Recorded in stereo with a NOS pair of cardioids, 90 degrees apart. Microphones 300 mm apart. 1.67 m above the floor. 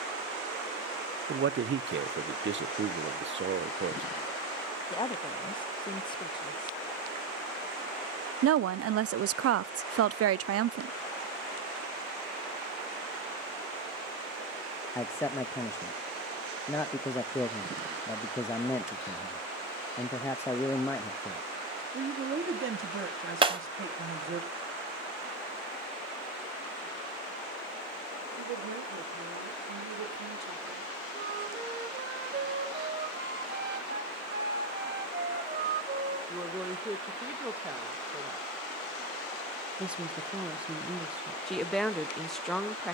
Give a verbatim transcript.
And what did he care for the disapproval of the sorrel person? The other girls seemed speechless. No one, unless it was Crofts, felt very triumphant. I accept my punishment. Not because I killed him, but because I meant to kill him. And perhaps I really might have killed. Well, you related them to Birch as his taken his zip. You would meet with him, and you would come to him. You are going to a cathedral town for that. This was the forest in the industry. She abounded in strong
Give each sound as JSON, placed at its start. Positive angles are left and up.
{"t": 1.3, "sound": "a man speaking", "azimuth_deg": -40, "distance_m": 1.0}
{"t": 4.9, "sound": "a woman speaking", "azimuth_deg": 15, "distance_m": 0.8}
{"t": 8.4, "sound": "a woman speaking", "azimuth_deg": -50, "distance_m": 0.6}
{"t": 14.9, "sound": "a man speaking", "azimuth_deg": 10, "distance_m": 0.8}
{"t": 21.9, "sound": "a woman speaking", "azimuth_deg": -40, "distance_m": 3.5}
{"t": 23.4, "sound": "breaking glass", "azimuth_deg": -20, "distance_m": 3.0}
{"t": 28.4, "sound": "a woman speaking", "azimuth_deg": -70, "distance_m": 4.5}
{"t": 31.1, "sound": "a flute", "azimuth_deg": -35, "distance_m": 6.0}
{"t": 36.3, "sound": "a woman speaking", "azimuth_deg": -5, "distance_m": 1.6}
{"t": 39.8, "sound": "a woman speaking", "azimuth_deg": -5, "distance_m": 1.5}
{"t": 41.5, "sound": "a woman speaking", "azimuth_deg": 0, "distance_m": 0.9}